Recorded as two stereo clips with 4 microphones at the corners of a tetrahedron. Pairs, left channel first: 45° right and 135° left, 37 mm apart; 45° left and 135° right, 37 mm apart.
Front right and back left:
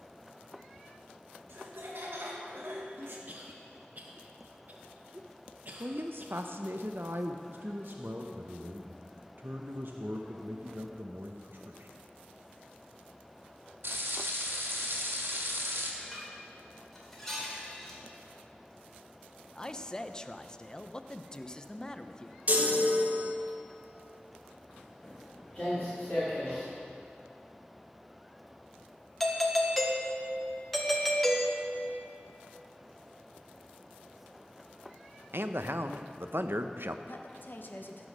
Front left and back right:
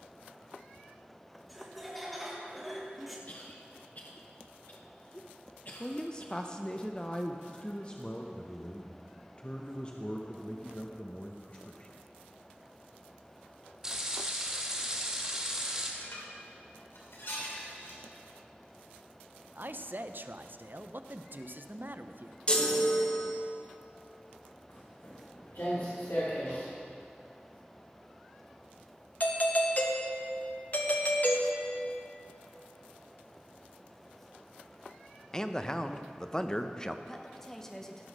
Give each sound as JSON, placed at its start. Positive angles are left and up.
{"t": 1.5, "sound": "laughter", "azimuth_deg": 130, "distance_m": 1.5}
{"t": 3.3, "sound": "a cough", "azimuth_deg": 95, "distance_m": 0.5}
{"t": 5.8, "sound": "a woman speaking", "azimuth_deg": 110, "distance_m": 0.5}
{"t": 7.5, "sound": "a man speaking", "azimuth_deg": 105, "distance_m": 0.7}
{"t": 13.8, "sound": "frying", "azimuth_deg": 150, "distance_m": 1.9}
{"t": 16.0, "sound": "dishes clattering", "azimuth_deg": 40, "distance_m": 2.5}
{"t": 19.6, "sound": "a man speaking", "azimuth_deg": -115, "distance_m": 0.5}
{"t": 22.5, "sound": "a chime", "azimuth_deg": 100, "distance_m": 1.2}
{"t": 24.7, "sound": "footsteps", "azimuth_deg": 25, "distance_m": 5.0}
{"t": 29.2, "sound": "a doorbell", "azimuth_deg": 40, "distance_m": 1.1}
{"t": 35.3, "sound": "a man speaking", "azimuth_deg": 115, "distance_m": 0.6}
{"t": 37.1, "sound": "a woman speaking", "azimuth_deg": -30, "distance_m": 0.9}